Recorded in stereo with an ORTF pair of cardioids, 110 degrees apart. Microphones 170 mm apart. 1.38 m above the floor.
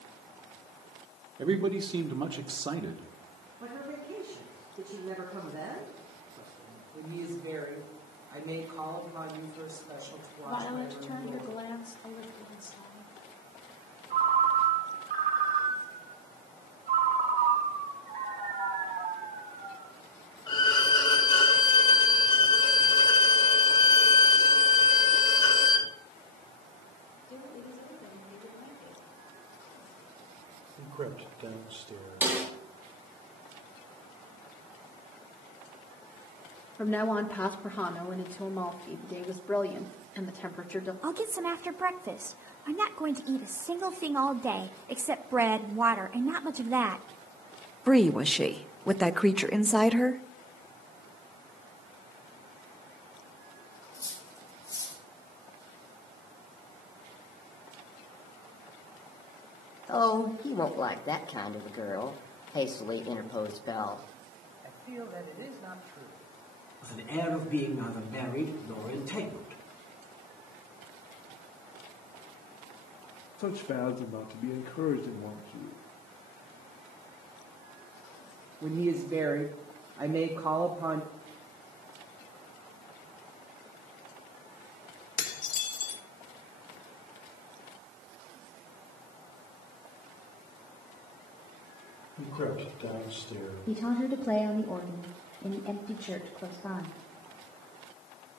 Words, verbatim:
Everybody seemed much excited. But her vacation, did she never come then? When he is buried, I may call upon you for a special watch. Why don't you turn your glance a little to the side? Crept downstairs. From now on, past Prahano and until Amalfi, the day was brilliant, and the temperature... Del- I'll get some after breakfast. I'm not going to eat a single thing all day, except bread and water, and not much of that. Free, was she, with that creature inside her? Oh, he won't like that kind of a girl, hastily interposed Belle. I feel that it is not true. With an air of being neither married nor entangled. Such vows are not to be encouraged in one Q. When he is buried, I may call upon... He crept downstairs. He taught her to play on the organ in the empty church close by.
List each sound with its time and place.
1.4 s a man speaking: 30° right, 1.3 m
3.6 s a man speaking: 25° right, 4 m
6.9 s a woman speaking: 20° right, 5.5 m
10.4 s a woman speaking: 30° left, 1.6 m
14.1 s a ringtone: 55° right, 4.5 m
20.5 s a violin: 30° left, 2.5 m
27.3 s a woman speaking: 50° left, 5.5 m
30.8 s a man speaking: 35° right, 2.0 m
32.2 s a snare drum: 15° right, 6 m
36.8 s a woman speaking: 10° left, 1.4 m
41.0 s a woman speaking: 15° right, 0.5 m
47.9 s a woman speaking: straight ahead, 0.5 m
53.9 s cutlery clinking: 20° left, 6.5 m
59.9 s a woman speaking: 25° left, 1.0 m
64.6 s a man speaking: 20° right, 2 m
66.8 s a man speaking: 10° left, 4 m
73.4 s a man speaking: 65° left, 0.8 m
78.6 s a woman speaking: 15° right, 1.1 m
85.2 s dishes clattering: 55° left, 1.4 m
92.2 s a man speaking: 35° left, 4.5 m
93.7 s a woman speaking: 10° left, 1.4 m